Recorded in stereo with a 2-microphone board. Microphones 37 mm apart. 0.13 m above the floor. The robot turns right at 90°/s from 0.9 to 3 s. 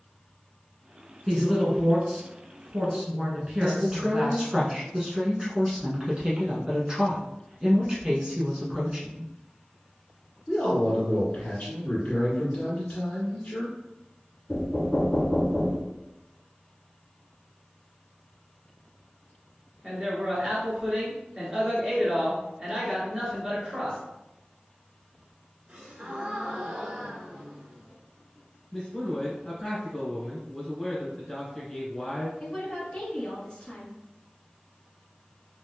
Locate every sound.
1.3 s a man speaking: 10° left (ahead or behind), 1.1 m; by 4.4 s 20° right (ahead or behind), 1.1 m
3.6 s a woman speaking: 20° right (ahead or behind), 1.1 m
10.5 s a man speaking: 25° left (ahead or behind), 1.8 m
14.5 s knocking: 20° left (ahead or behind), 1.4 m
19.8 s a man speaking: 15° right (ahead or behind), 2.0 m
25.7 s a gasp: 35° right (ahead or behind), 1.1 m
28.7 s a man speaking: 15° left (ahead or behind), 1.9 m
32.4 s a woman speaking: 15° left (ahead or behind), 1.5 m